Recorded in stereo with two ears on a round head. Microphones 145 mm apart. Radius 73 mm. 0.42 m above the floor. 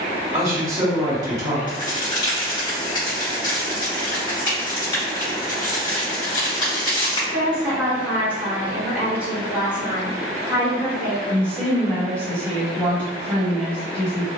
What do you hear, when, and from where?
0.3 s a man speaking: 25° right (ahead or behind), 1.5 m
1.7 s a crack: 30° left (ahead or behind), 1.9 m
7.3 s a woman speaking: 10° right (ahead or behind), 1.3 m
11.3 s a woman speaking: 10° left (ahead or behind), 1.1 m